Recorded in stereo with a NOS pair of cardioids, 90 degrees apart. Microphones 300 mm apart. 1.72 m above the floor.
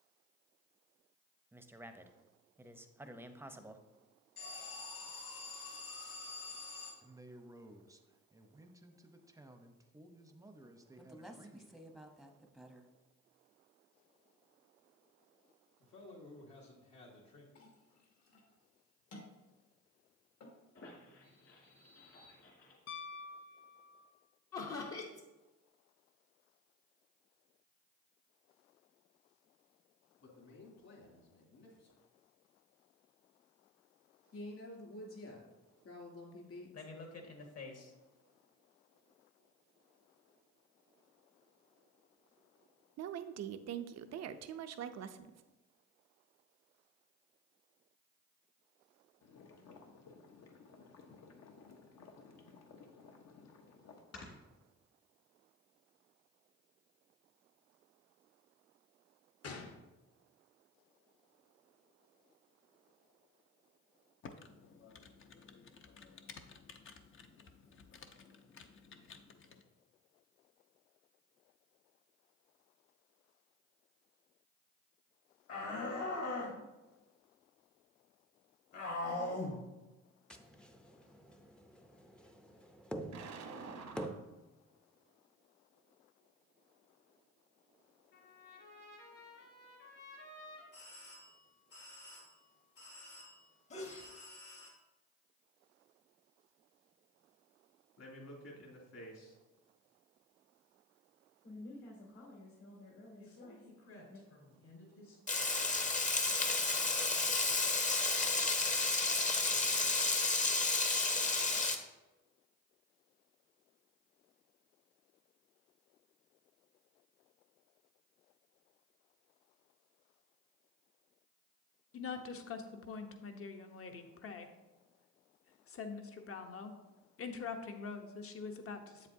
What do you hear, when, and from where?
1.5 s a man speaking: 5° right, 0.7 m
4.4 s an alarm: 65° left, 4 m
7.0 s a man speaking: 10° right, 0.8 m
11.0 s a woman speaking: straight ahead, 0.8 m
15.8 s a man speaking: 70° left, 1.7 m
17.6 s a clink: 65° left, 1.9 m
20.8 s a squeak: 55° left, 2.5 m
22.9 s a piano: 60° left, 0.7 m
24.5 s laughter: 50° left, 1.0 m
30.2 s a man speaking: 60° left, 3 m
34.3 s a woman speaking: 55° left, 2.5 m
36.7 s a man speaking: 55° left, 1.7 m
43.0 s a woman speaking: 60° right, 0.6 m
49.2 s boiling: 65° left, 1.0 m
54.1 s snoring: 55° left, 2.5 m
59.4 s a gunshot: 55° left, 1.2 m
64.2 s typing on a keyboard: 45° left, 0.7 m
75.5 s a shout: 50° left, 1.6 m
80.3 s tapping: 5° left, 0.6 m
83.1 s an explosion: 65° right, 1.1 m
88.1 s a trumpet: 55° left, 3 m
90.7 s a doorbell: 70° left, 3 m
93.7 s a sneeze: 45° left, 1.4 m
98.0 s a man speaking: 55° left, 2.5 m
101.4 s a woman speaking: 65° left, 2.5 m
103.2 s a woman speaking: 60° left, 4 m
105.3 s frying: 25° left, 0.8 m
121.9 s a woman speaking: 50° left, 1.0 m